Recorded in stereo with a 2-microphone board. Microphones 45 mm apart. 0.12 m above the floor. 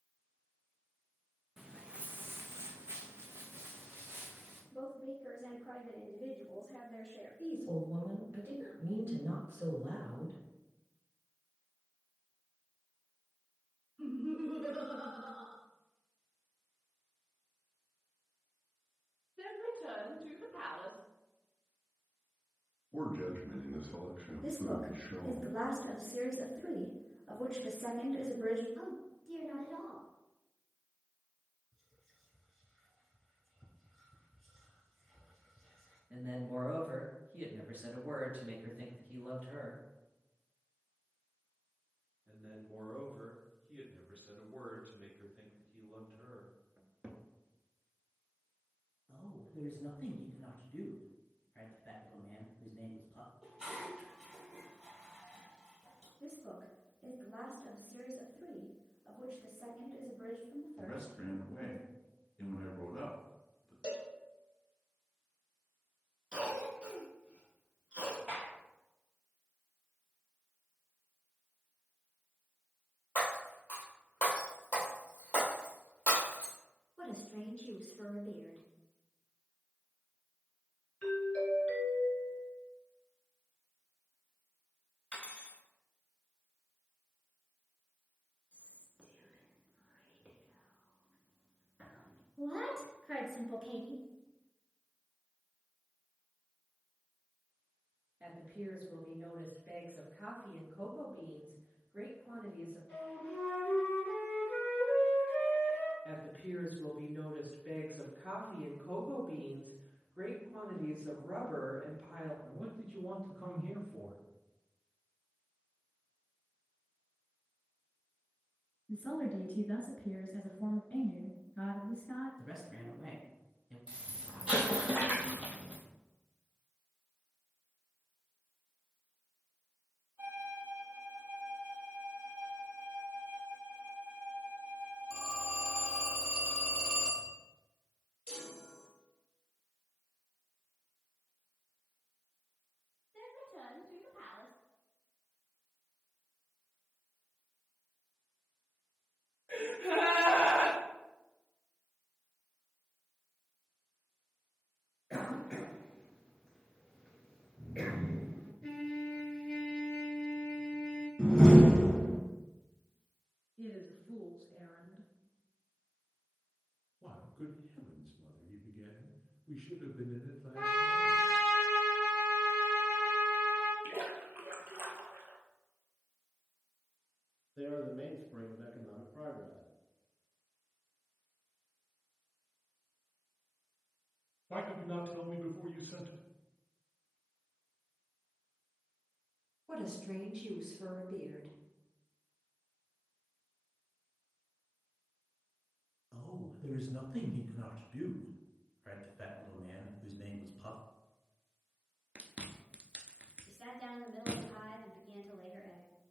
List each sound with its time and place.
1.6 s footsteps: 5° right (ahead or behind), 0.7 m; by 4.6 s 50° right (ahead or behind), 1.8 m
4.7 s a woman speaking: 5° left (ahead or behind), 2.0 m
7.4 s a woman speaking: 50° right (ahead or behind), 2 m
14.0 s laughter: 15° right (ahead or behind), 1.4 m
19.4 s a woman speaking: 25° right (ahead or behind), 1.6 m
22.9 s a man speaking: 30° right (ahead or behind), 1.7 m
24.4 s a woman speaking: 5° right (ahead or behind), 1.2 m
28.8 s a woman speaking: centre (ahead or behind), 1.6 m
31.7 s whispering: centre (ahead or behind), 1.2 m
36.1 s a man speaking: 40° right (ahead or behind), 1.5 m
42.3 s a man speaking: 30° right (ahead or behind), 1.4 m
46.8 s a cupboard door: 35° right (ahead or behind), 0.7 m
49.1 s a man speaking: 30° left (ahead or behind), 2.0 m
53.4 s dishes clattering: 10° right (ahead or behind), 2 m
56.2 s a woman speaking: 15° right (ahead or behind), 1.5 m
60.8 s a man speaking: 20° left (ahead or behind), 1.5 m
63.8 s a cowbell: 20° right (ahead or behind), 1.2 m
66.3 s a cough: 20° right (ahead or behind), 1.3 m
68.3 s a gunshot: 10° right (ahead or behind), 2 m
73.2 s breaking glass: 35° left (ahead or behind), 2 m
77.0 s a woman speaking: 15° left (ahead or behind), 1.5 m
81.0 s a doorbell: 30° left (ahead or behind), 1.6 m
85.1 s cutlery clinking: 25° left (ahead or behind), 1.0 m
88.5 s whispering: 30° right (ahead or behind), 1.2 m
92.4 s a woman speaking: 10° right (ahead or behind), 1.6 m
98.2 s a woman speaking: 30° right (ahead or behind), 1.8 m
102.9 s a flute: 25° left (ahead or behind), 2 m
106.0 s a woman speaking: 25° right (ahead or behind), 1.7 m
112.4 s a man speaking: centre (ahead or behind), 2 m
118.9 s a woman speaking: 30° left (ahead or behind), 1.2 m
122.4 s a man speaking: 10° right (ahead or behind), 1.7 m
123.9 s an explosion: 25° right (ahead or behind), 1.2 m
130.2 s a violin: 55° right (ahead or behind), 1.7 m
135.1 s a phone ringing: 20° right (ahead or behind), 1.9 m
138.3 s a chime: 30° right (ahead or behind), 1.9 m
143.1 s a woman speaking: 30° left (ahead or behind), 1.7 m
149.5 s a gasp: 35° left (ahead or behind), 1.7 m
155.1 s a cough: 5° right (ahead or behind), 1.5 m
158.6 s a trumpet: 10° left (ahead or behind), 1.0 m
161.2 s a door slam: 10° left (ahead or behind), 1.3 m
163.6 s a woman speaking: 20° left (ahead or behind), 1.5 m
167.0 s a man speaking: 5° right (ahead or behind), 1.2 m
170.6 s a trumpet: 20° left (ahead or behind), 1.8 m
173.8 s a splash: 45° right (ahead or behind), 0.9 m
177.6 s a man speaking: 10° right (ahead or behind), 1.5 m
184.5 s a man speaking: 30° left (ahead or behind), 1.3 m
189.7 s a woman speaking: 20° right (ahead or behind), 1.9 m
196.1 s a man speaking: 5° right (ahead or behind), 1.3 m
202.2 s chewing: 30° right (ahead or behind), 0.6 m
203.5 s a woman speaking: 5° right (ahead or behind), 1.4 m